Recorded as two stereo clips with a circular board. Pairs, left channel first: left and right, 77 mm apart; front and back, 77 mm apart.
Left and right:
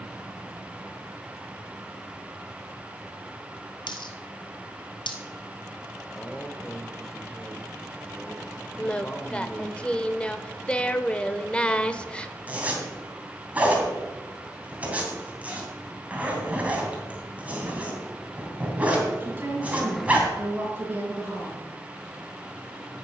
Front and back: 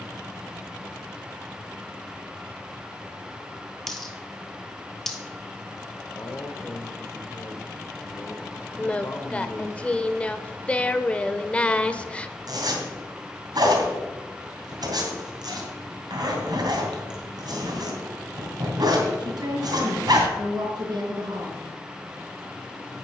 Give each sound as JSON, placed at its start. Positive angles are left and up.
{"t": 3.9, "sound": "a dropped coin", "azimuth_deg": 85, "distance_m": 1.5}
{"t": 6.2, "sound": "a man speaking", "azimuth_deg": 15, "distance_m": 1.1}
{"t": 8.8, "sound": "singing", "azimuth_deg": 40, "distance_m": 0.8}
{"t": 12.5, "sound": "a zipper", "azimuth_deg": -160, "distance_m": 3.0}
{"t": 19.2, "sound": "a woman speaking", "azimuth_deg": -155, "distance_m": 4.0}